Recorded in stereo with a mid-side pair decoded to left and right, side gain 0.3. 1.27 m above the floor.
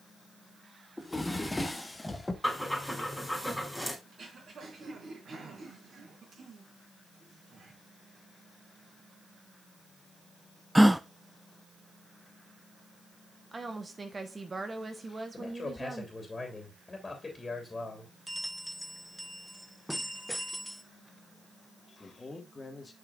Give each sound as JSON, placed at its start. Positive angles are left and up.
{"t": 1.0, "sound": "a drawer", "azimuth_deg": 20, "distance_m": 1.2}
{"t": 2.4, "sound": "breathing", "azimuth_deg": 10, "distance_m": 3.5}
{"t": 4.0, "sound": "throat clearing", "azimuth_deg": -70, "distance_m": 3.5}
{"t": 10.8, "sound": "a gasp", "azimuth_deg": -5, "distance_m": 0.6}
{"t": 13.5, "sound": "a woman speaking", "azimuth_deg": -40, "distance_m": 1.1}
{"t": 15.3, "sound": "a man speaking", "azimuth_deg": 35, "distance_m": 2.5}
{"t": 18.3, "sound": "a bell", "azimuth_deg": 0, "distance_m": 0.8}
{"t": 22.0, "sound": "a man speaking", "azimuth_deg": 40, "distance_m": 1.9}